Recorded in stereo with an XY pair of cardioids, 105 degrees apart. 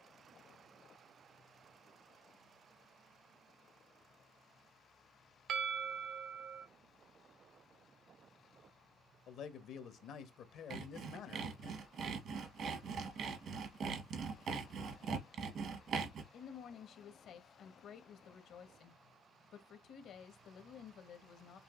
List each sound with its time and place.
5.5 s a bell: 70° right, 0.7 m
9.3 s a man speaking: 65° left, 1.1 m
10.7 s sawing: 70° right, 1.2 m
16.3 s a woman speaking: 70° left, 1.2 m